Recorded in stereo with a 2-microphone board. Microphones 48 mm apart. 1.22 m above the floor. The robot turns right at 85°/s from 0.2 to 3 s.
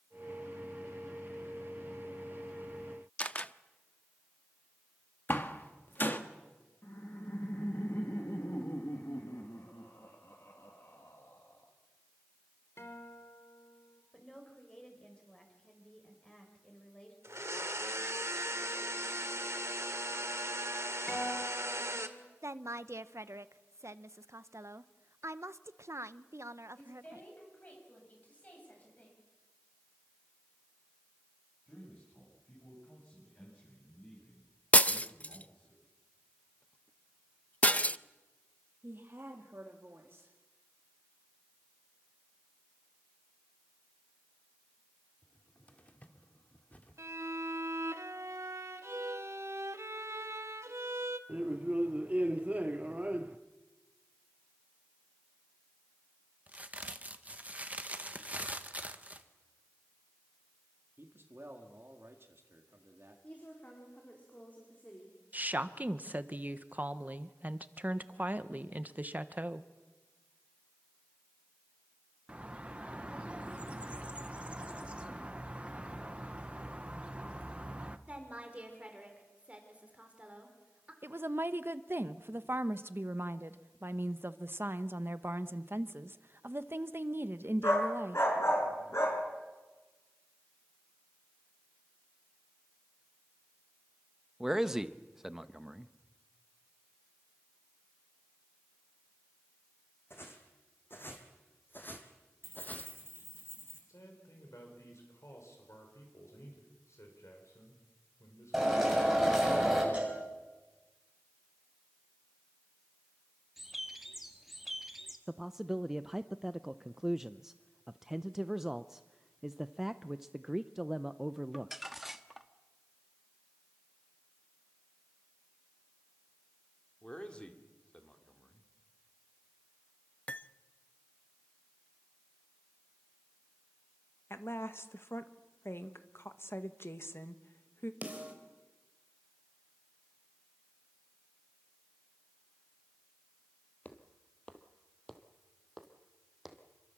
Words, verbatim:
Then, my dear Frederick, said Missus Costello, I must decline the honor of her... It's very ungrateful of you to say such a thing. During this talk, people were constantly entering and leaving. He had heard a voice. It was really the in thing, all right? Keep us well in all Rochester, come to that. These were from the public schools of the city. Shocking, said the youth calmly, and turned quietly into the chateau. Then, my dear Frederick, said Missus Costello, it was a mighty good thing for the farmers to be reminded, by means of the signs on their barns and fences, of the things they needed in daily life. Where is he? Said Montgomery. Sad thing about these costs of our peoples, ain't it? Said Jackson. When this The possibility of hypothetical conclusions, of tentative results, is the fact which the Greek dilemma overlooked. Where is he? Said Montgomery. At last, the front rank caught sight of Jason, who...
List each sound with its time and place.
3.2 s a camera shutter: 30° left (ahead or behind), 0.7 m
5.3 s a door slam: 45° left (ahead or behind), 1.7 m
6.8 s laughter: 65° left (ahead or behind), 2.5 m
12.8 s a guitar: 65° left (ahead or behind), 2.5 m
14.1 s a woman speaking: 20° left (ahead or behind), 4.5 m
17.2 s a blender: 70° right (ahead or behind), 1.8 m
21.1 s a guitar: 20° left (ahead or behind), 2.5 m
22.4 s a woman speaking: 80° right, 0.8 m
26.7 s a woman speaking: 35° left (ahead or behind), 8.5 m
31.7 s a man speaking: 30° left (ahead or behind), 8 m
34.7 s breaking glass: 30° left (ahead or behind), 0.5 m
38.8 s a woman speaking: 55° right (ahead or behind), 2.5 m
45.2 s a cupboard door: 30° left (ahead or behind), 1.6 m
47.0 s a violin: 80° right, 1.3 m
51.3 s a man speaking: 30° right (ahead or behind), 0.8 m
56.5 s a crack: 35° right (ahead or behind), 1.4 m
61.0 s a man speaking: 55° right (ahead or behind), 2 m
63.2 s a woman speaking: 35° left (ahead or behind), 4 m
65.3 s a woman speaking: 40° right (ahead or behind), 1.1 m
72.3 s a bird: 25° right (ahead or behind), 1.1 m
78.1 s a woman speaking: 25° right (ahead or behind), 4 m
81.0 s a woman speaking: 50° right (ahead or behind), 1.1 m
87.6 s a dog barking: 65° left (ahead or behind), 6.5 m
94.4 s a man speaking: 10° right (ahead or behind), 1.0 m
100.1 s footsteps: 55° left (ahead or behind), 4 m; by 103.4 s 25° left (ahead or behind), 2 m
102.4 s keys jangling: 55° right (ahead or behind), 8 m
103.9 s a man speaking: 80° left, 6 m
108.5 s a drill: 5° right (ahead or behind), 8.5 m
109.9 s a cowbell: 25° right (ahead or behind), 8.5 m
113.6 s a bird: 5° right (ahead or behind), 2.5 m
115.3 s a man speaking: 10° right (ahead or behind), 0.5 m
121.5 s crumpling: 10° right (ahead or behind), 1.2 m
127.0 s a man speaking: 25° left (ahead or behind), 2.5 m
130.3 s cutlery clinking: 25° left (ahead or behind), 0.6 m
134.3 s a woman speaking: 60° left (ahead or behind), 1.4 m
138.0 s a snare drum: 30° right (ahead or behind), 3.5 m
143.8 s footsteps: 35° left (ahead or behind), 1.8 m; by 146.6 s 10° right (ahead or behind), 3 m